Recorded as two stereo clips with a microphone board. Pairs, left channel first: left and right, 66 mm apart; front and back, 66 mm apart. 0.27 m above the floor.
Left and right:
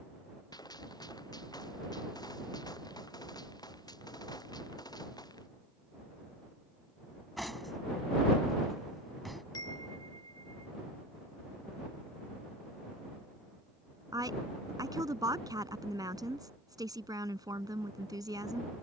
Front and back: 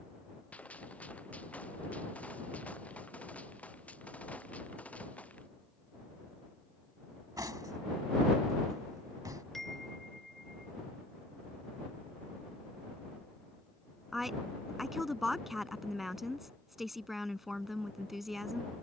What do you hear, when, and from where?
0.5 s a gunshot: 70° left
7.4 s cutlery clinking: straight behind
9.5 s a chime: 85° left
14.1 s a woman speaking: 95° right